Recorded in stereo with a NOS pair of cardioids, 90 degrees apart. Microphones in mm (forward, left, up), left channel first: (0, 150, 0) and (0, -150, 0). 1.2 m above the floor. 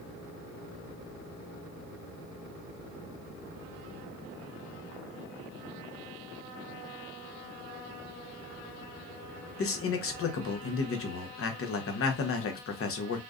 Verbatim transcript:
This inexplicable individual acted like a mathematics professor working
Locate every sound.
9.6 s a man speaking: 45° left, 0.8 m